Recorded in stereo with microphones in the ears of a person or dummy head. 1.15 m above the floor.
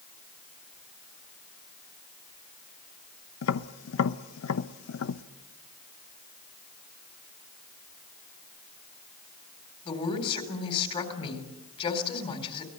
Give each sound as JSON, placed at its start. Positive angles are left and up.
{"t": 3.4, "sound": "tapping", "side_deg": 65, "distance_m": 0.8}
{"t": 9.8, "sound": "a woman speaking", "side_deg": 35, "distance_m": 4.0}